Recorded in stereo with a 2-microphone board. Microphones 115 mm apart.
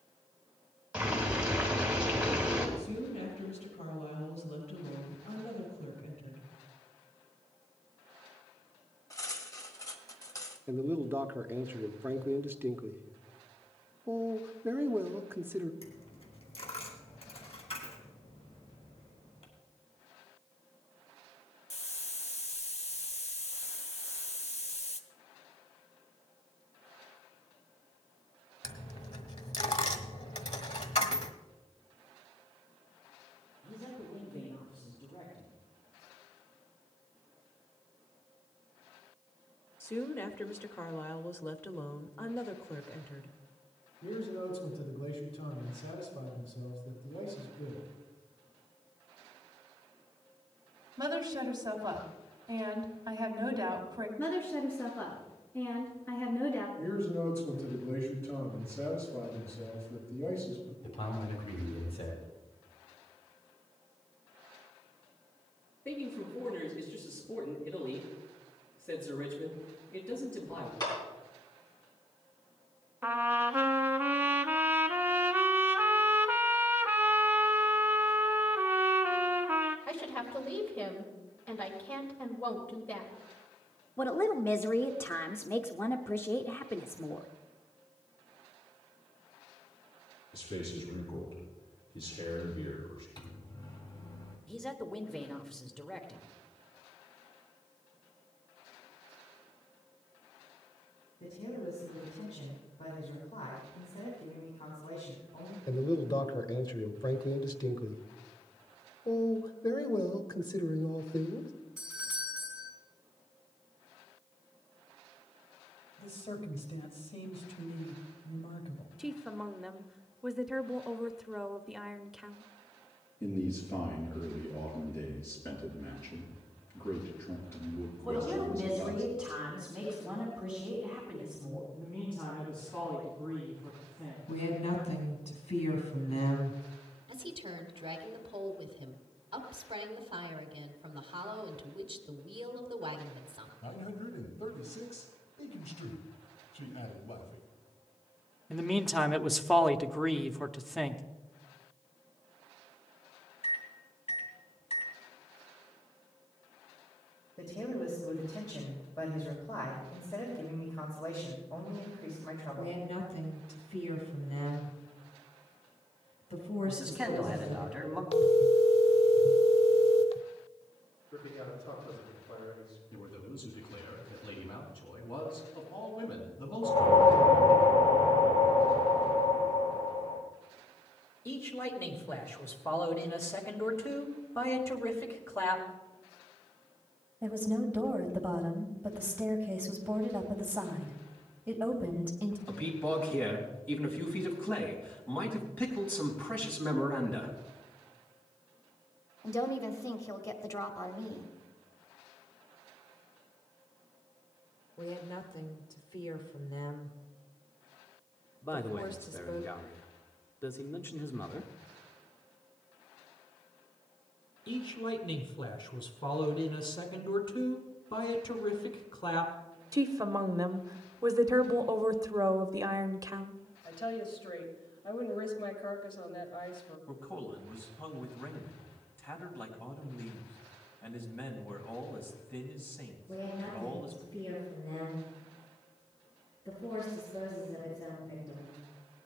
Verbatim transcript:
Soon after Mister Carlyle was left alone, another clerk entered. And the little doctor answered him frankly and distinctly. Oh, very well, consider... He's at the Wing Vein office's directive. Soon after Mister Carlyle was left alone, another clerk entered. Here's an announcement to the Glacier Times, satisfying themselves that the ice is good. Mother shut herself up, and I have no doubt Craig... Mother shut herself up, and I have no doubt... Here's an announcement to the Glacier Times, satisfying themselves that the ice is good. The Palmer agreed and said... Thinking from foreigners is just a sport in Italy, said Sir Richmond. It doesn't imply it. I should have to leave him, and I can't and won't do that. What a little misery at times makes one appreciate happiness more. His face is wrinkled, his hair and beard are bushy. He's at the Wing Vein office's directive. The tailor elicited attention by his reply instead of giving me consolation. Only and the little doctor answered him frankly and distinctly. Oh, very well, considering all things. This circumstance seems to me remarkable. Chief among them was the terrible overthrow of the Iron Count. In these fine early autumn days spent at the mansion, great Trenton would... What a little misery at times makes one appreciate happiness more. In the meantime, it was folly to grieve for the thing. We had nothing to fear from them. As he turned, dragging the pole with him, up sprang the fire again from the hollow into which the wheel of the wagon had sunk. nine hundred thirty-six Beacon Street, she added, laughing. In the meantime, it was folly to grieve or to think. The tailor listened with attention, but his reply, instead of giving me consolation, only increased my trouble. We had nothing to fear from them. The force... Missus Kendall had a daughter. Ripping out a tongue doesn't declare any... There were those who declared that Lady Mountjoy was, of all women, the most... Each lightning flash was followed in a second or two by a terrific clap. There was no door at the bottom, but the staircase was boarded up at the side. It opened into... A peat bog here, even a few feet of clay, might have pickled some precious memoranda. And don't even think he'll get the drop on me. We had nothing to fear from them. By the, the way, Miss Berengaria, does he mention his mother? Each lightning flash was followed in a second or two by a terrific clap. Chief among them was the terrible overthrow of the Iron Count. I tell you straight, I wouldn't risk my carcass on that ice for... For Colin was hung with raiment, tattered like autumn leaves, and his men were all as thin as saints. We had nothing all as... to fear from them. The force disposes of its own victim.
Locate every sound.
0.9 s boiling: 10° right (ahead or behind), 3 m
2.8 s a woman speaking: 80° left, 7 m
9.1 s cutlery clinking: 30° left (ahead or behind), 1.2 m
10.7 s a man speaking: 20° right (ahead or behind), 0.8 m
15.8 s a dropped coin: 60° left (ahead or behind), 2.5 m
21.7 s a hiss: 65° left (ahead or behind), 0.9 m
28.6 s a dropped coin: 70° left (ahead or behind), 1.3 m
33.6 s a man speaking: 45° left (ahead or behind), 3.5 m
39.8 s a woman speaking: 20° left (ahead or behind), 0.8 m
44.0 s a man speaking: 60° left (ahead or behind), 5 m
51.0 s a woman speaking: 35° right (ahead or behind), 2.0 m
54.2 s a woman speaking: 20° left (ahead or behind), 6.5 m
56.8 s a man speaking: 20° left (ahead or behind), 8.5 m
60.8 s a man speaking: 55° left (ahead or behind), 2.5 m
65.8 s a man speaking: 20° left (ahead or behind), 8 m
70.8 s a clap: 35° left (ahead or behind), 5 m
73.0 s a trumpet: 20° right (ahead or behind), 0.8 m
79.9 s a woman speaking: 15° left (ahead or behind), 2.5 m
84.0 s a woman speaking: 20° left (ahead or behind), 0.7 m
90.3 s a man speaking: 50° left (ahead or behind), 6.5 m
93.2 s a microwave: 40° left (ahead or behind), 2 m
94.5 s a man speaking: 5° left (ahead or behind), 1.2 m
101.2 s a man speaking: 70° left (ahead or behind), 3.5 m
105.7 s a man speaking: 40° left (ahead or behind), 1.3 m
111.8 s a doorbell: 5° right (ahead or behind), 6.5 m
116.0 s a man speaking: 65° left (ahead or behind), 2.5 m
119.0 s a woman speaking: 5° right (ahead or behind), 0.7 m
123.2 s a man speaking: 25° left (ahead or behind), 7 m
128.0 s a woman speaking: 5° right (ahead or behind), 3 m
131.7 s a man speaking: 15° left (ahead or behind), 5 m
134.3 s a woman speaking: 80° left, 4 m
137.1 s a woman speaking: 55° right (ahead or behind), 1.6 m
143.6 s a man speaking: 70° left (ahead or behind), 3 m
148.5 s a man speaking: centre (ahead or behind), 0.7 m
153.4 s a microwave: 75° left (ahead or behind), 2.5 m
157.4 s a man speaking: 30° left (ahead or behind), 3 m
162.6 s a woman speaking: 80° left, 5 m
166.7 s a man speaking: 5° right (ahead or behind), 3 m
168.1 s a phone ringing: 60° left (ahead or behind), 0.8 m
171.1 s a man speaking: 45° left (ahead or behind), 8.5 m
172.9 s a man speaking: 45° left (ahead or behind), 3 m
176.6 s a whoosh: 55° left (ahead or behind), 4 m
181.2 s a man speaking: 25° left (ahead or behind), 2 m
187.2 s a woman speaking: 15° right (ahead or behind), 3 m
192.5 s a man speaking: 15° left (ahead or behind), 3.5 m
199.2 s a woman speaking: 30° left (ahead or behind), 1.3 m
204.8 s a woman speaking: 40° left (ahead or behind), 1.6 m
208.4 s a man speaking: 20° left (ahead or behind), 0.7 m
214.5 s a man speaking: 45° left (ahead or behind), 1.9 m
219.7 s a woman speaking: 30° right (ahead or behind), 0.8 m
223.7 s a woman speaking: 45° left (ahead or behind), 2.0 m
226.9 s a man speaking: 20° left (ahead or behind), 3 m
233.1 s a woman speaking: 35° left (ahead or behind), 7.5 m